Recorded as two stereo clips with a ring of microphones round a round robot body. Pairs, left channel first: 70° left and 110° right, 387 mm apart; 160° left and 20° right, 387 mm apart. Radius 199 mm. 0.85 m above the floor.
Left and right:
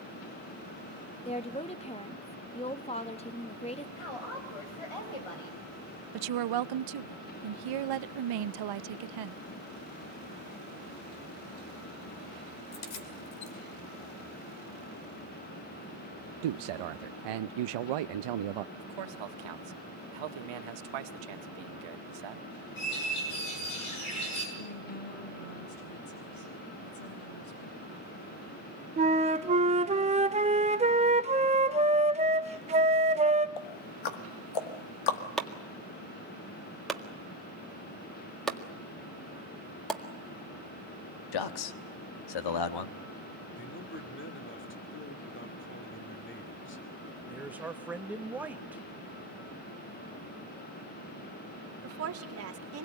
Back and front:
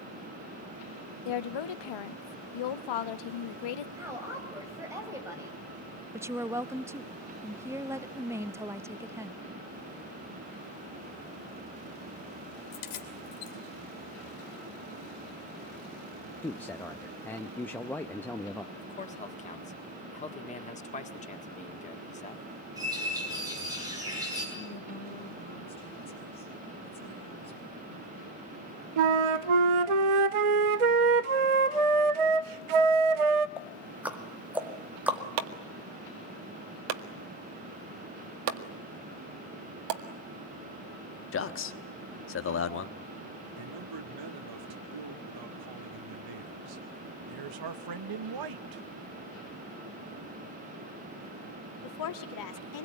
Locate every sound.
1.2 s a woman speaking: 140° left, 1.1 m
4.0 s a woman speaking: 60° left, 6 m
6.1 s a woman speaking: 105° right, 0.7 m
12.7 s keys jangling: 120° left, 3 m
16.4 s a man speaking: 120° right, 0.6 m
18.8 s a man speaking: 130° right, 1.7 m
22.8 s a bird: 60° left, 8.5 m
24.6 s a woman speaking: 80° left, 8 m
29.0 s a flute: 40° right, 0.5 m
33.6 s ticking: 65° left, 2 m
35.4 s chopping: 20° right, 1.8 m
41.3 s a man speaking: 100° left, 1.3 m
43.5 s a man speaking: 5° left, 2.5 m
47.3 s a man speaking: 25° right, 1.4 m
51.8 s a woman speaking: 165° right, 2.5 m